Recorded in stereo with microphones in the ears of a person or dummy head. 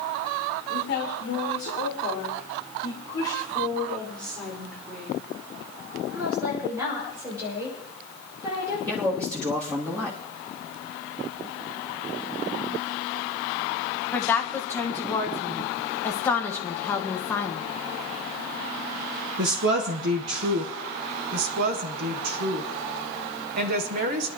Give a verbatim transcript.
Without noise or color, he pushed forward on his silent way. Most likely not, said Jerry. But I don't. And always to draw from the light. Her back was turned towards me. Astonishment held me silent. This was indeed true. This was indeed true. And as Mary's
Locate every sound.
0.7 s a woman speaking: 60° left (ahead or behind), 6 m; by 5.2 s 5° right (ahead or behind), 6 m
6.1 s a woman speaking: 15° right (ahead or behind), 6.5 m
8.9 s a man speaking: 20° right (ahead or behind), 2.5 m
14.1 s a woman speaking: 15° left (ahead or behind), 1.8 m
19.4 s a woman speaking: 70° right (ahead or behind), 1.7 m
21.3 s a woman speaking: 55° right (ahead or behind), 1.6 m